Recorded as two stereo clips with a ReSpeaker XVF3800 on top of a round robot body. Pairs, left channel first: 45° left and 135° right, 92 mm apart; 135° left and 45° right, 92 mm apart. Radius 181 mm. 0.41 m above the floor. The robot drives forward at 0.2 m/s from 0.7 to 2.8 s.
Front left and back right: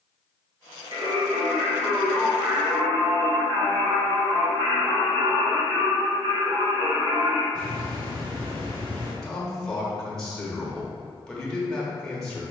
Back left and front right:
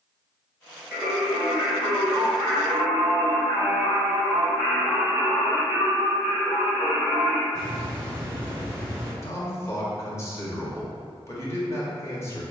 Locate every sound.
0.9 s singing: 120° right, 1.9 m; by 7.5 s 130° right, 2 m
7.5 s a hiss: 105° right, 2.0 m
9.2 s a man speaking: 125° left, 1.5 m